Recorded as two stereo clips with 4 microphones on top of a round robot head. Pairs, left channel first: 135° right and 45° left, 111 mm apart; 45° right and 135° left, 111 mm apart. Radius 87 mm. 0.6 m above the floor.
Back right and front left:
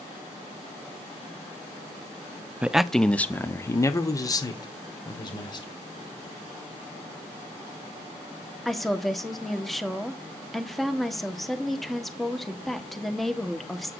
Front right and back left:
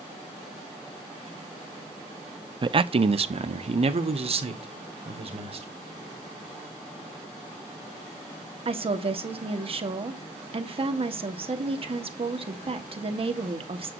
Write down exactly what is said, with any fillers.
By acting in this manner, he never loses sight of his master. I saw vessels near the shore, and found myself suddenly transported back to the neighborhood of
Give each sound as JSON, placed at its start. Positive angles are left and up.
{"t": 2.6, "sound": "a man speaking", "azimuth_deg": 120, "distance_m": 0.7}
{"t": 8.7, "sound": "a woman speaking", "azimuth_deg": 135, "distance_m": 1.6}